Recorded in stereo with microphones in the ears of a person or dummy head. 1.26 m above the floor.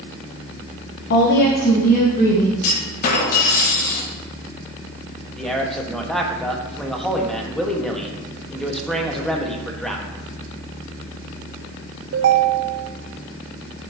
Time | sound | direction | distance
1.1 | a woman speaking | 55° left (ahead or behind) | 1.0 m
2.6 | a clunk | 45° left (ahead or behind) | 1.5 m
5.4 | a man speaking | 5° right (ahead or behind) | 1.3 m
12.1 | a ringtone | 70° right (ahead or behind) | 0.6 m